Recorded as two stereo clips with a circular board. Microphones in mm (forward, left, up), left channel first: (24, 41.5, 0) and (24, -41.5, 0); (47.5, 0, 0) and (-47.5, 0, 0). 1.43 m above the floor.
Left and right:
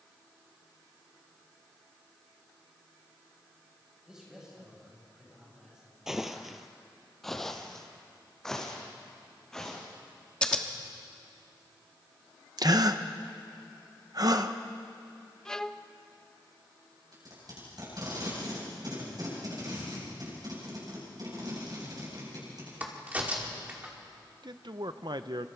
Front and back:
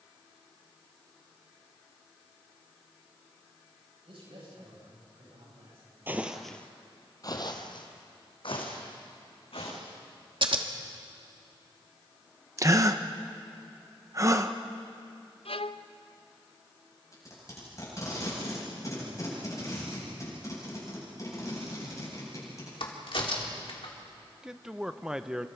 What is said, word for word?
This risk, however, could not last long. Get to work, my dear.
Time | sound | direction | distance
4.0 | a man speaking | 170° right | 9.5 m
6.1 | footsteps | 165° right | 1.5 m
10.4 | scissors | 165° left | 1.5 m
12.6 | a gasp | 125° right | 0.9 m
15.4 | a violin | 5° left | 0.5 m
17.1 | tape being pulled | 55° right | 9.5 m
22.8 | a crack | 20° right | 2.5 m
24.4 | a man speaking | 100° right | 0.6 m